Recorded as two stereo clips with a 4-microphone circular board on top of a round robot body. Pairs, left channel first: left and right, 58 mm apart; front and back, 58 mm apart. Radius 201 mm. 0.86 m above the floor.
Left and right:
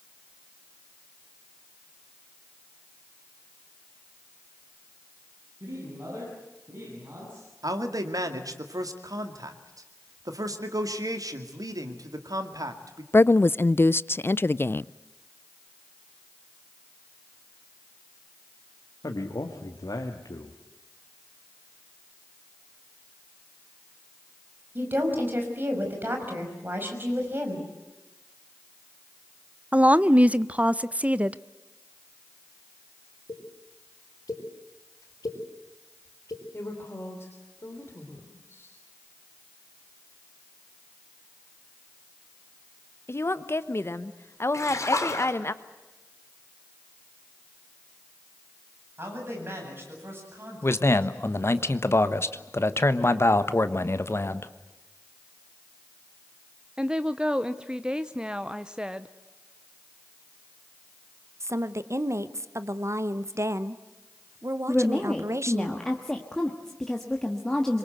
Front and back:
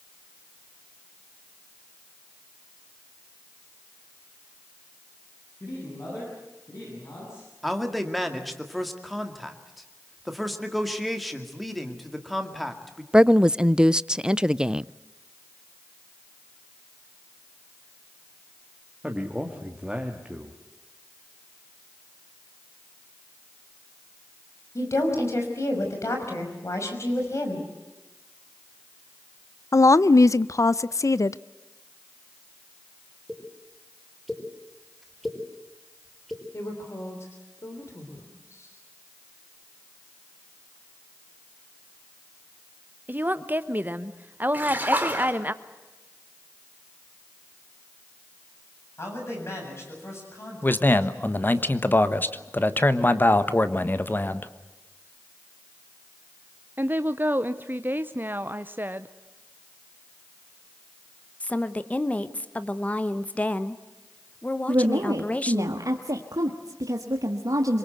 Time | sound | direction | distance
5.6 | a man speaking | 45° right | 9.5 m
7.6 | a man speaking | 90° right | 2.5 m
13.1 | a woman speaking | 110° left | 0.7 m
19.0 | a man speaking | 100° left | 1.9 m
24.8 | a woman speaking | 35° right | 5.5 m
29.7 | a woman speaking | 25° right | 0.7 m
33.3 | a pop | 90° left | 4.5 m
36.5 | a woman speaking | 40° left | 3.5 m
43.1 | a woman speaking | 125° left | 1.4 m
44.5 | a splash | 120° left | 4 m
49.0 | a man speaking | 40° right | 8.5 m
50.6 | a man speaking | 55° left | 1.5 m
56.8 | a woman speaking | 160° right | 1.0 m
61.4 | a woman speaking | 65° right | 1.3 m
64.7 | a woman speaking | 170° left | 1.5 m